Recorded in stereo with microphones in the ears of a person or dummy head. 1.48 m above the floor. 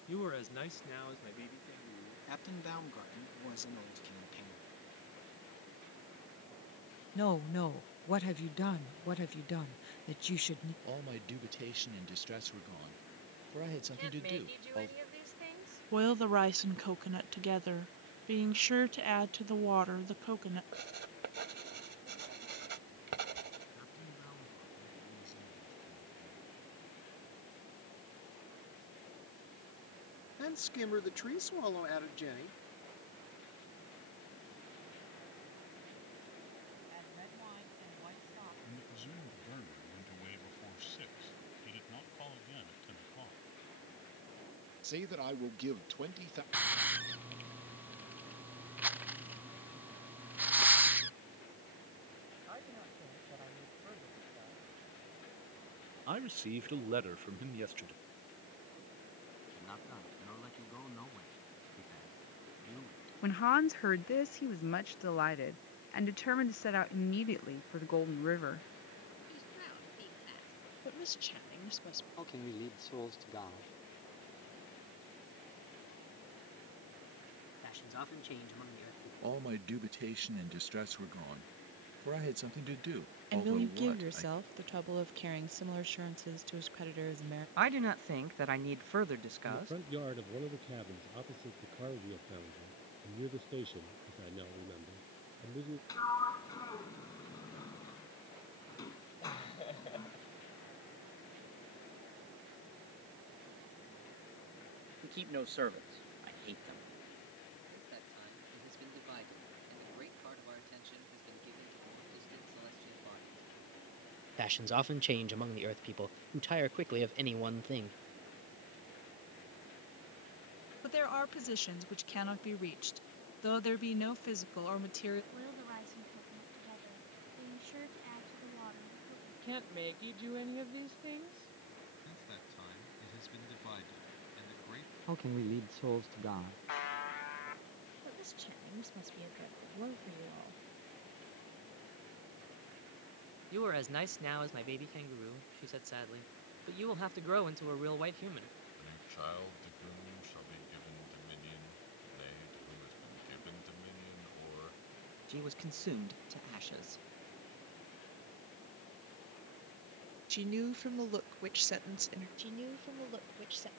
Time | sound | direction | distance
0.1 | a man speaking | 75° left (ahead or behind) | ?
2.3 | a man speaking | 75° left (ahead or behind) | ?
7.2 | a woman speaking | 55° left (ahead or behind) | ?
10.8 | a man speaking | 50° right (ahead or behind) | ?
13.9 | a woman speaking | 60° right (ahead or behind) | ?
15.9 | a woman speaking | 65° right (ahead or behind) | ?
20.7 | writing | 50° right (ahead or behind) | ?
23.8 | a man speaking | 85° left | ?
30.4 | a man speaking | 65° left (ahead or behind) | ?
36.9 | a woman speaking | 35° right (ahead or behind) | ?
38.6 | a man speaking | 35° left (ahead or behind) | ?
44.8 | a man speaking | 50° right (ahead or behind) | ?
46.5 | a hiss | 10° right (ahead or behind) | ?
52.5 | a man speaking | 20° right (ahead or behind) | ?
56.1 | a man speaking | 40° right (ahead or behind) | ?
59.5 | a man speaking | 10° left (ahead or behind) | ?
63.2 | a woman speaking | 55° left (ahead or behind) | ?
69.3 | a woman speaking | 45° left (ahead or behind) | ?
70.8 | a woman speaking | 50° left (ahead or behind) | ?
72.2 | a man speaking | 25° left (ahead or behind) | ?
77.6 | a man speaking | 70° left (ahead or behind) | ?
79.2 | a man speaking | 50° right (ahead or behind) | ?
83.3 | a woman speaking | 50° right (ahead or behind) | ?
87.6 | a man speaking | 55° right (ahead or behind) | ?
89.5 | a man speaking | 25° right (ahead or behind) | ?
95.9 | a sliding door | 20° left (ahead or behind) | ?
99.2 | laughter | 30° left (ahead or behind) | ?
105.0 | a man speaking | 45° right (ahead or behind) | ?
107.7 | a man speaking | 65° right (ahead or behind) | ?
114.4 | a man speaking | 35° right (ahead or behind) | ?
120.8 | a woman speaking | 85° left | ?
125.3 | a woman speaking | 50° right (ahead or behind) | ?
129.4 | a woman speaking | 20° right (ahead or behind) | ?
132.1 | a man speaking | 65° left (ahead or behind) | ?
135.1 | a man speaking | 60° right (ahead or behind) | ?
136.7 | a buzzer | 55° left (ahead or behind) | ?
138.1 | a woman speaking | 45° right (ahead or behind) | ?
143.5 | a man speaking | 75° right (ahead or behind) | ?
148.8 | a man speaking | 90° left | ?
155.3 | a man speaking | 85° right | ?
160.3 | a woman speaking | 50° right (ahead or behind) | ?
162.4 | a woman speaking | 35° right (ahead or behind) | ?